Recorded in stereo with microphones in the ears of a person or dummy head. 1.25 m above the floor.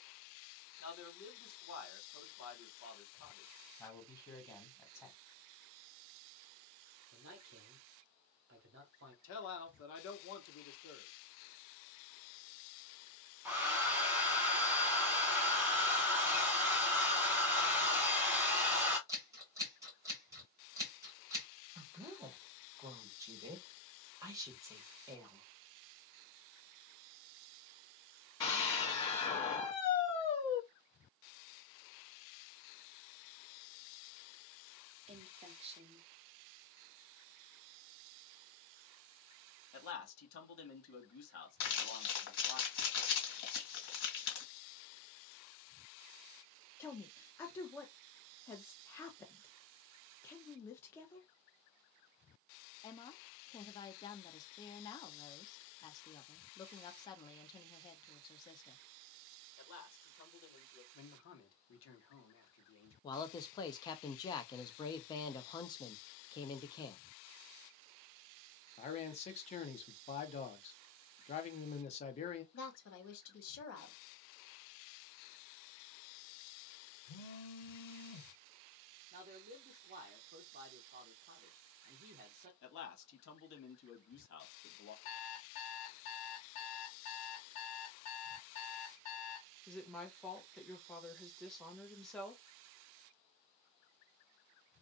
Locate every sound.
0.8 s a man speaking: 85° left, 1.5 m
3.8 s a man speaking: 10° left (ahead or behind), 1.4 m
7.1 s a man speaking: 55° right (ahead or behind), 1.0 m
9.2 s a man speaking: 70° left (ahead or behind), 1.2 m
13.4 s a hair dryer: 10° right (ahead or behind), 0.6 m
19.1 s scissors: 15° right (ahead or behind), 1.0 m
21.8 s a woman speaking: 15° right (ahead or behind), 0.9 m
28.4 s a scream: 25° left (ahead or behind), 0.7 m
35.1 s a woman speaking: 30° right (ahead or behind), 0.5 m
39.7 s a man speaking: 80° left, 1.4 m
41.6 s crumpling: 50° left (ahead or behind), 1.6 m
46.8 s a woman speaking: 15° left (ahead or behind), 0.6 m
52.8 s a woman speaking: 20° left (ahead or behind), 0.6 m
59.6 s a man speaking: 80° left, 1.5 m
60.9 s a man speaking: 65° left (ahead or behind), 1.1 m
63.0 s a man speaking: 20° left (ahead or behind), 0.6 m
68.8 s a man speaking: 35° left (ahead or behind), 0.6 m
72.5 s a woman speaking: 80° left, 1.4 m
77.0 s a phone buzzing: 50° left (ahead or behind), 1.6 m
79.1 s a man speaking: 40° right (ahead or behind), 0.6 m
82.6 s a man speaking: 65° left (ahead or behind), 1.2 m
85.0 s an alarm clock: 40° left (ahead or behind), 0.7 m
89.7 s a woman speaking: 5° left (ahead or behind), 0.8 m